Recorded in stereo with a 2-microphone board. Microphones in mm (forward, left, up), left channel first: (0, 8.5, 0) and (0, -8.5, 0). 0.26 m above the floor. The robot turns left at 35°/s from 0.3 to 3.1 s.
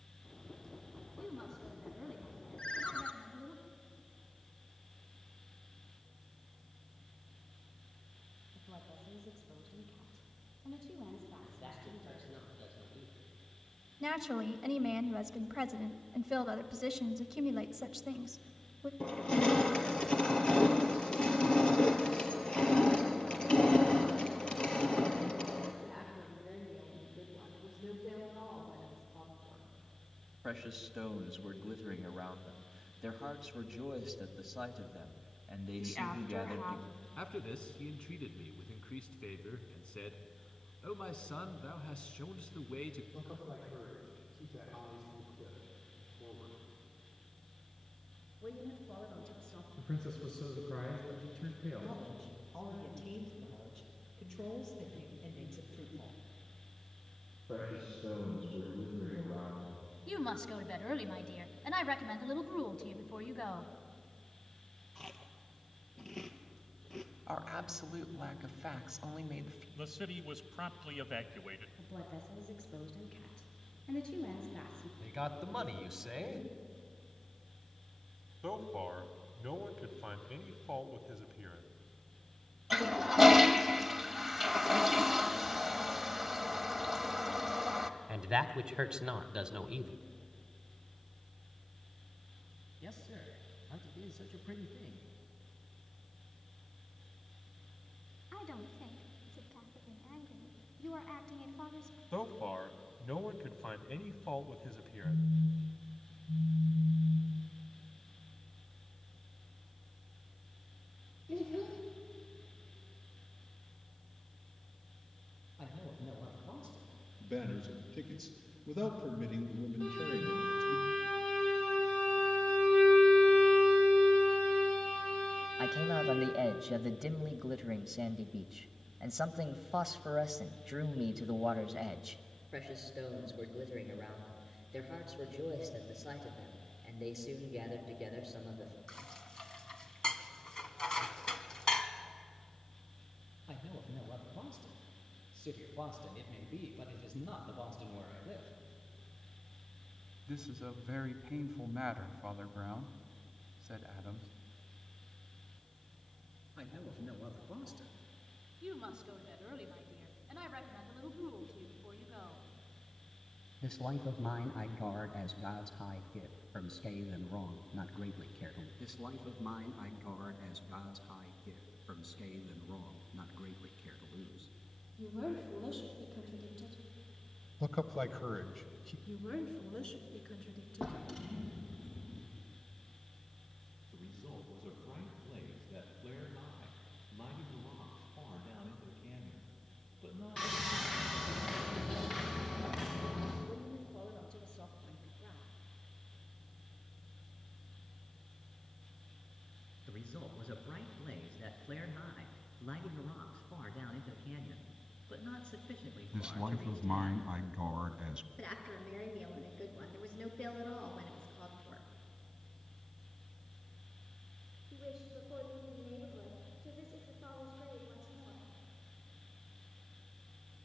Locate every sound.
1.2 s a woman speaking: 165° left, 3 m; by 3.6 s 95° left, 3 m
2.6 s a ringtone: 70° left (ahead or behind), 1.8 m; by 3.1 s 75° left (ahead or behind), 1.8 m
8.6 s a woman speaking: 25° left (ahead or behind), 6.5 m
11.4 s a man speaking: 80° left, 9.5 m
14.0 s a woman speaking: 10° right (ahead or behind), 1.2 m
19.0 s crushing: 60° left (ahead or behind), 3 m
25.8 s a woman speaking: 5° left (ahead or behind), 8 m
30.4 s a man speaking: 5° right (ahead or behind), 1.7 m
35.8 s a woman speaking: 55° left (ahead or behind), 2 m
37.2 s a man speaking: 65° left (ahead or behind), 2 m
43.1 s a man speaking: 10° left (ahead or behind), 9 m
48.4 s a woman speaking: 50° left (ahead or behind), 4.5 m
49.8 s a man speaking: 35° left (ahead or behind), 3.5 m
51.8 s a man speaking: 30° left (ahead or behind), 8 m
57.5 s a man speaking: 45° left (ahead or behind), 8.5 m
60.1 s a woman speaking: 40° left (ahead or behind), 1.8 m
65.0 s chewing: 20° left (ahead or behind), 2 m
67.3 s a woman speaking: 25° right (ahead or behind), 1.5 m
69.8 s a man speaking: 20° right (ahead or behind), 1.0 m
71.8 s a woman speaking: 45° left (ahead or behind), 5 m
75.0 s a man speaking: 20° right (ahead or behind), 1.8 m
78.4 s a man speaking: 30° right (ahead or behind), 1.4 m
82.7 s a toilet flushing: 5° right (ahead or behind), 1.6 m
88.1 s a man speaking: 45° right (ahead or behind), 1.3 m
92.8 s a man speaking: 25° left (ahead or behind), 1.8 m
98.3 s a woman speaking: 30° left (ahead or behind), 2.5 m
102.1 s a man speaking: 45° left (ahead or behind), 1.4 m
105.0 s a phone buzzing: 70° left (ahead or behind), 6 m
111.3 s a child speaking: 40° left (ahead or behind), 5 m
115.6 s a man speaking: 60° left (ahead or behind), 6 m
117.2 s a man speaking: 20° left (ahead or behind), 5 m
119.8 s a violin: 85° left, 9 m
125.6 s a man speaking: 10° right (ahead or behind), 1.0 m
132.5 s a man speaking: centre (ahead or behind), 4.5 m
138.9 s dishes clattering: 40° left (ahead or behind), 1.6 m
143.5 s a man speaking: 50° left (ahead or behind), 5 m
150.3 s a man speaking: 30° right (ahead or behind), 1.3 m
156.6 s a man speaking: 5° left (ahead or behind), 3.5 m
158.6 s a woman speaking: 25° right (ahead or behind), 1.7 m
163.6 s a man speaking: 35° left (ahead or behind), 1.2 m
168.8 s a man speaking: 15° left (ahead or behind), 2.5 m
175.0 s a woman speaking: 15° left (ahead or behind), 8 m
177.6 s a man speaking: 10° left (ahead or behind), 1.2 m
179.1 s a woman speaking: 50° left (ahead or behind), 3.5 m
180.8 s a drawer: 25° left (ahead or behind), 5.5 m
183.9 s a man speaking: 30° left (ahead or behind), 6.5 m
190.4 s sawing: 35° left (ahead or behind), 7.5 m
193.5 s a woman speaking: 55° left (ahead or behind), 4 m
199.9 s a man speaking: 70° left (ahead or behind), 4 m
206.1 s a man speaking: 50° right (ahead or behind), 1.4 m
208.4 s a woman speaking: 65° left (ahead or behind), 4.5 m
214.7 s a woman speaking: centre (ahead or behind), 4 m